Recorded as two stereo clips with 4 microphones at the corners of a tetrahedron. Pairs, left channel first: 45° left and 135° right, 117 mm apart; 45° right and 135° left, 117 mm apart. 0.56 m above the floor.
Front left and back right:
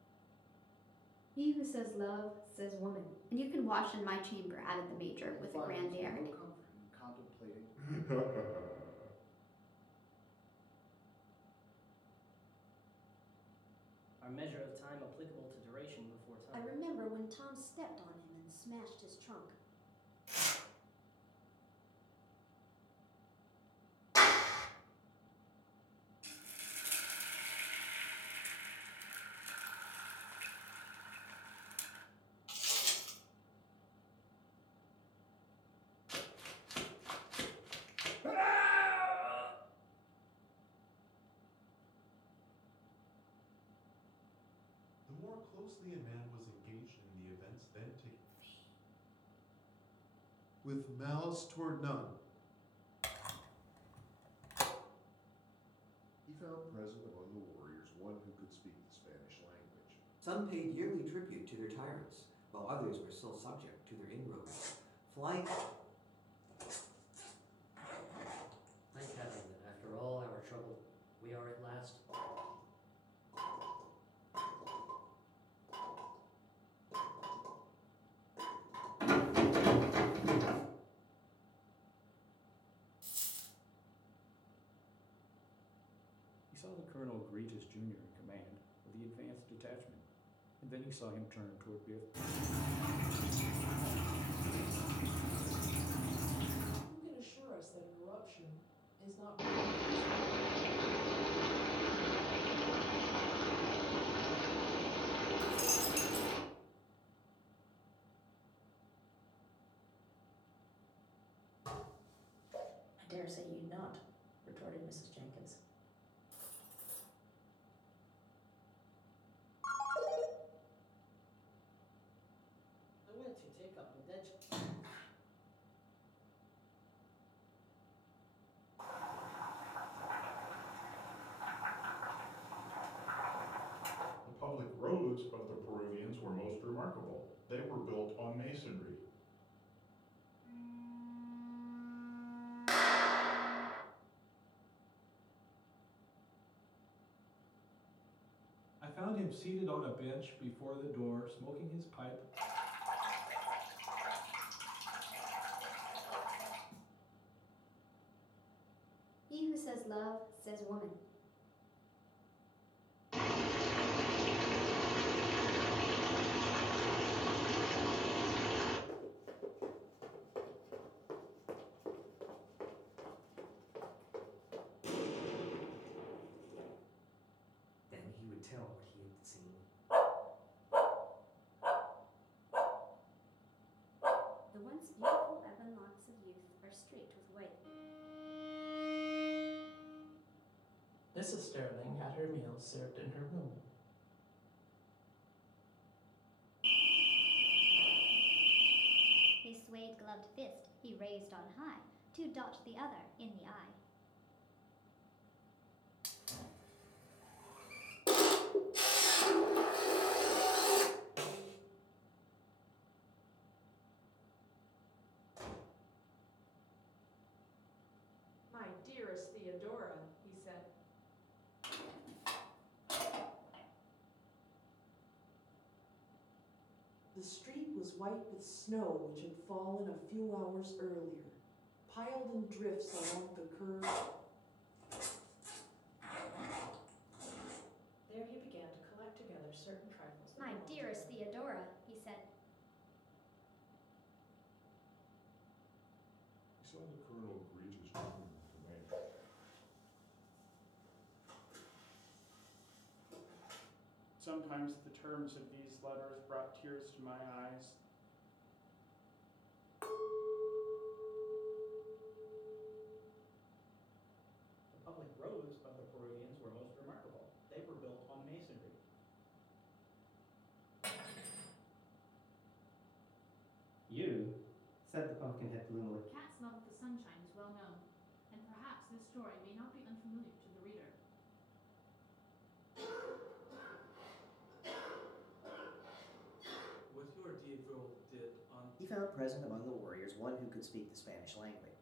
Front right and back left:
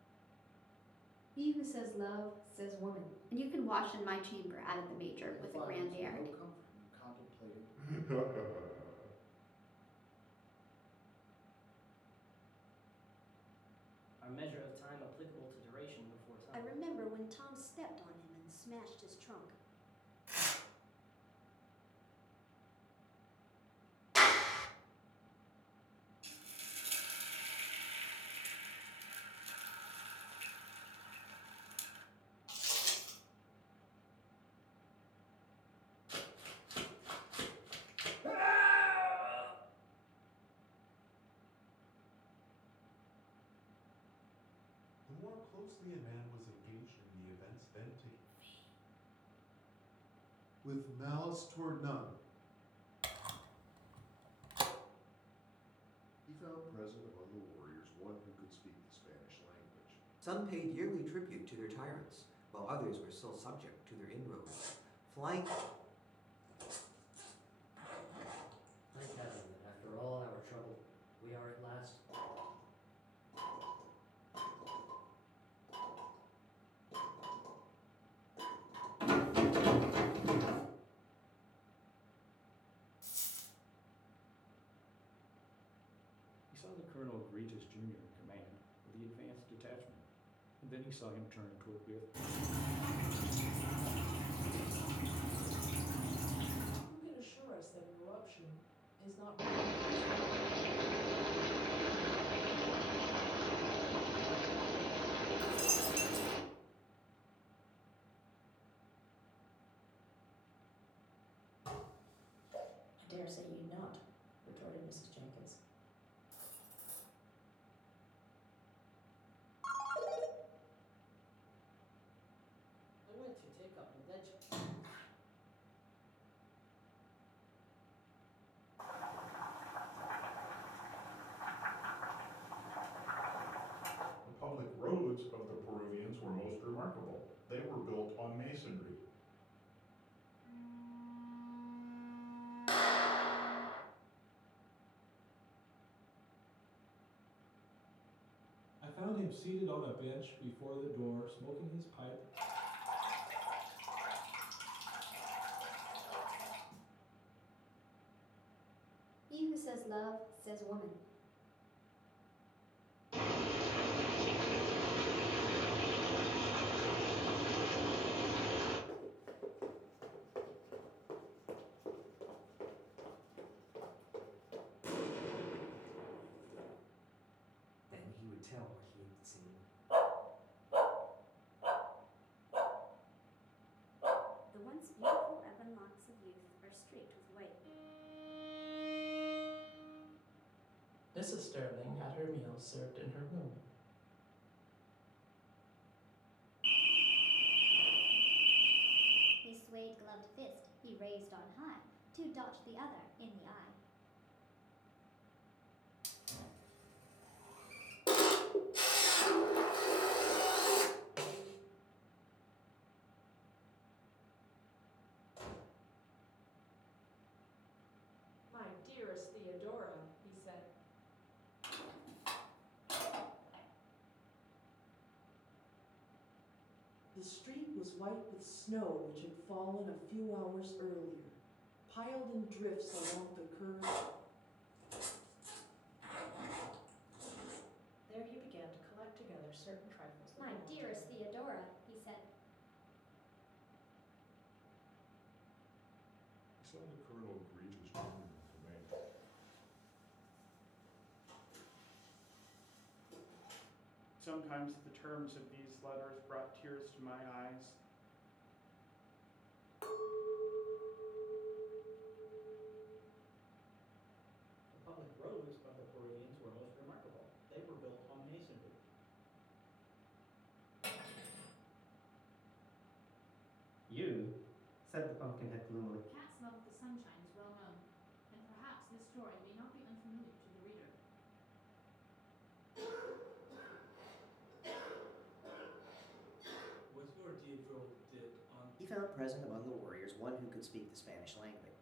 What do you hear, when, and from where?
1.4 s a woman speaking: 175° left, 1.1 m
3.3 s a woman speaking: 5° left, 0.7 m
5.3 s a man speaking: 25° right, 1.9 m
7.8 s laughter: 80° left, 0.8 m
14.2 s a man speaking: 95° right, 1.0 m
16.5 s a woman speaking: 145° right, 0.8 m
20.3 s tearing paper: 150° right, 1.0 m
24.1 s a clap: 45° left, 0.7 m
26.2 s frying: 155° left, 0.5 m
32.5 s crumpling: 15° left, 1.8 m
36.1 s crumpling: 130° left, 1.2 m
38.2 s a scream: 165° left, 1.7 m
45.1 s a man speaking: 105° right, 2 m
48.3 s whispering: 170° right, 0.6 m
50.6 s a man speaking: 130° left, 0.8 m
53.0 s a camera shutter: 100° left, 0.5 m
56.3 s a man speaking: 115° right, 0.7 m
60.2 s a man speaking: 140° right, 1.0 m
64.5 s a zipper: 100° left, 1.0 m
68.9 s a man speaking: 45° right, 1.7 m
72.1 s knocking: 70° right, 2.0 m
79.0 s a rattle: 170° left, 0.9 m
83.0 s a dropped coin: 105° right, 0.7 m
86.5 s a man speaking: 15° left, 0.6 m
92.1 s dripping: 90° left, 2.5 m
96.9 s a woman speaking: 90° right, 2.5 m
99.4 s boiling: 90° left, 1.0 m
105.4 s a dropped coin: 155° right, 1.1 m
111.7 s dishes clattering: 5° right, 1.7 m
113.0 s a woman speaking: 75° right, 2.5 m
116.3 s cutlery clinking: 15° left, 1.4 m
119.6 s a ringtone: 40° left, 0.5 m
123.1 s a man speaking: 120° left, 1.7 m
124.4 s a splash: 75° right, 1.4 m
128.8 s boiling: 105° right, 1.7 m
134.2 s a man speaking: 15° left, 2.0 m
140.4 s a flute: 40° left, 2.5 m
142.7 s a clap: 45° right, 0.6 m
148.8 s a man speaking: 140° left, 1.7 m
152.3 s dripping: 10° right, 1.4 m
156.7 s a snare drum: 110° left, 0.8 m
159.3 s a woman speaking: 90° left, 1.1 m
163.1 s boiling: 130° left, 1.4 m
168.9 s running footsteps: 35° left, 2 m; by 174.7 s 65° right, 2.5 m
174.8 s an explosion: 30° left, 0.6 m
177.9 s a man speaking: 95° left, 1.7 m
179.9 s a dog barking: 115° left, 1.0 m
184.5 s a woman speaking: 105° right, 0.8 m
187.6 s a violin: 135° left, 1.6 m
191.1 s a woman speaking: 50° left, 2.5 m
196.6 s an alarm: 25° left, 0.8 m
199.4 s a woman speaking: 150° left, 0.7 m
206.0 s a hiss: 145° left, 1.0 m
208.1 s a camera shutter: straight ahead, 0.6 m
211.2 s a snare drum: 140° right, 0.7 m
215.4 s a gunshot: 80° right, 1.1 m
218.5 s a woman speaking: 10° right, 1.6 m
221.6 s crushing: 5° right, 2.5 m
227.2 s a woman speaking: 20° right, 1.8 m
232.9 s a zipper: 105° left, 1.5 m
238.1 s a woman speaking: 50° left, 1.9 m
240.4 s a woman speaking: 45° right, 0.9 m
246.6 s a man speaking: 45° left, 0.9 m
247.9 s dishes clattering: 70° right, 1.9 m
254.2 s a man speaking: 120° right, 0.9 m
259.8 s a clink: 25° right, 0.7 m
264.7 s a man speaking: 105° left, 1.6 m
270.8 s cutlery clinking: 20° right, 1.7 m
273.9 s a man speaking: 125° right, 2 m
276.1 s a woman speaking: 15° right, 1.0 m
282.8 s a cough: 175° right, 2 m
286.9 s a man speaking: 100° left, 1.7 m
288.8 s a man speaking: 50° left, 0.7 m